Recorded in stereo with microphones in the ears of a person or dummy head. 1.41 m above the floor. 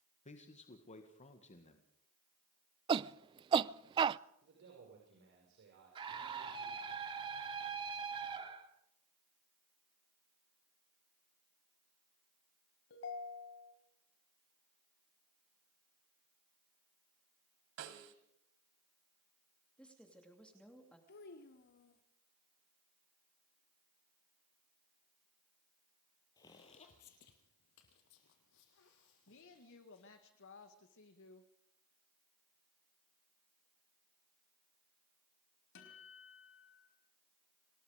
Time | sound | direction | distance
0.2 | a man speaking | 35° left (ahead or behind) | 1.8 m
2.9 | a shout | 25° right (ahead or behind) | 0.6 m
4.4 | a man speaking | 65° right (ahead or behind) | 5.5 m
6.0 | a scream | 25° right (ahead or behind) | 3.5 m
12.9 | a ringtone | 65° left (ahead or behind) | 3.5 m
17.8 | a snare drum | 65° right (ahead or behind) | 2.5 m
19.8 | a woman speaking | centre (ahead or behind) | 2.5 m
21.1 | a child speaking | 50° left (ahead or behind) | 1.8 m
26.4 | footsteps | 15° left (ahead or behind) | 1.8 m
29.3 | a woman speaking | 60° left (ahead or behind) | 1.7 m
35.8 | a guitar | 65° left (ahead or behind) | 3.5 m